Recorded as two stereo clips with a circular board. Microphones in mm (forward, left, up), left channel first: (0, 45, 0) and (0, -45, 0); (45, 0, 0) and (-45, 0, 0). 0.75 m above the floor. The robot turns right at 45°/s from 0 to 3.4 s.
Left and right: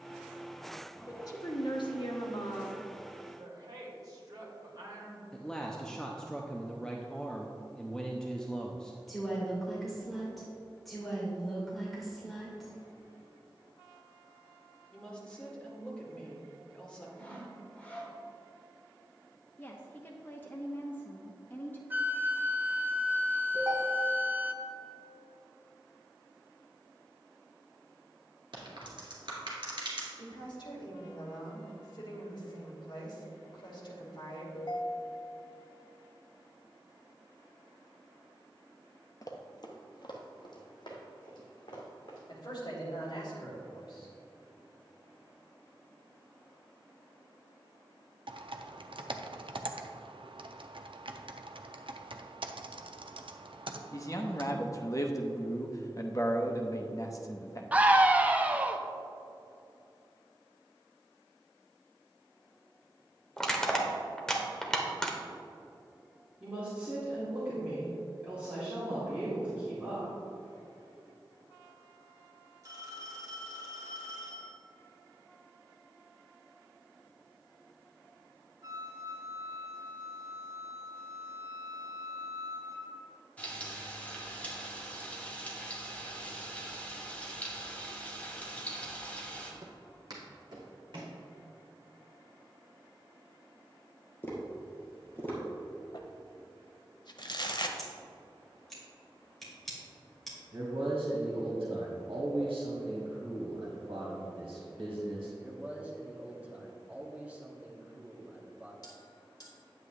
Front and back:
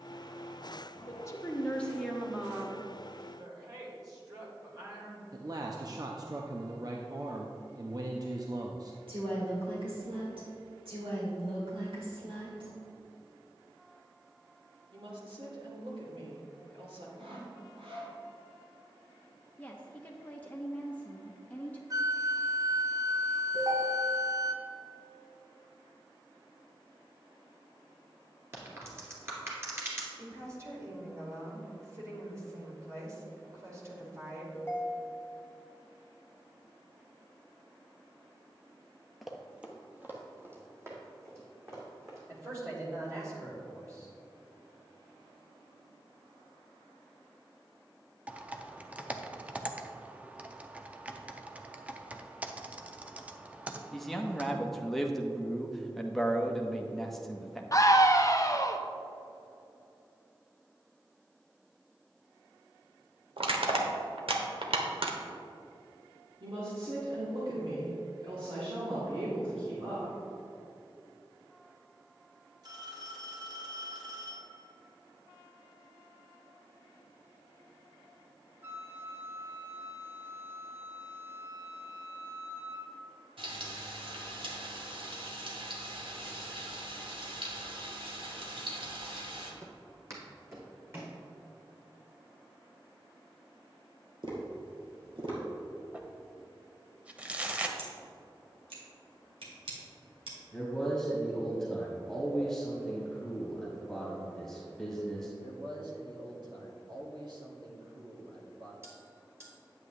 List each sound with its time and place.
1.1 s a woman speaking: 40° left, 1.2 m; by 2.7 s 115° left, 1.2 m
3.4 s a woman speaking: 135° right, 2.5 m
5.3 s a man speaking: 170° left, 0.6 m
9.1 s a woman speaking: straight behind, 2 m
14.9 s a woman speaking: 170° left, 2.5 m
17.2 s sawing: 165° left, 1.4 m
19.6 s a woman speaking: 55° left, 0.7 m
21.9 s a flute: 150° right, 0.6 m
23.5 s a ringtone: 145° right, 2 m
28.5 s a crack: 120° right, 2 m
30.2 s a woman speaking: 125° left, 2 m
34.5 s a ringtone: 65° left, 1.0 m
39.2 s running footsteps: 90° left, 0.9 m; by 42.2 s 125° left, 3.5 m
42.3 s a man speaking: 125° left, 2.5 m
48.3 s typing on a keyboard: 105° right, 0.5 m
53.9 s a man speaking: 85° left, 0.8 m
57.7 s a scream: 25° right, 0.7 m
63.4 s crushing: 175° left, 1.0 m
66.4 s a woman speaking: 160° right, 2.5 m
72.6 s a phone ringing: 140° right, 2.5 m
78.6 s a flute: 125° right, 1.2 m
83.4 s frying: 165° left, 1.5 m
89.6 s footsteps: 130° right, 1.3 m; by 91.2 s 125° right, 3 m
94.2 s tapping: 155° left, 2.5 m
95.9 s crumpling: 105° left, 0.7 m
97.8 s scissors: straight behind, 2.5 m
100.5 s a man speaking: 95° right, 1.9 m
105.4 s a man speaking: 160° right, 1.6 m
108.8 s a bell: 125° left, 2 m